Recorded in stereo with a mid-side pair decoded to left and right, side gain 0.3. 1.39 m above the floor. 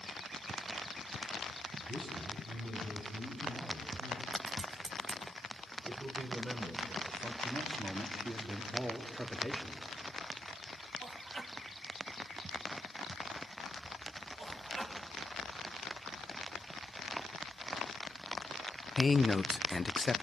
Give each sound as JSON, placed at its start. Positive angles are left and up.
{"t": 1.8, "sound": "a man speaking", "azimuth_deg": -65, "distance_m": 7.5}
{"t": 4.3, "sound": "scissors", "azimuth_deg": -60, "distance_m": 4.0}
{"t": 5.8, "sound": "a man speaking", "azimuth_deg": -45, "distance_m": 4.5}
{"t": 7.4, "sound": "a man speaking", "azimuth_deg": -35, "distance_m": 3.5}
{"t": 11.0, "sound": "a man speaking", "azimuth_deg": -60, "distance_m": 3.0}
{"t": 14.4, "sound": "a man speaking", "azimuth_deg": -70, "distance_m": 6.5}
{"t": 19.0, "sound": "a man speaking", "azimuth_deg": 35, "distance_m": 0.6}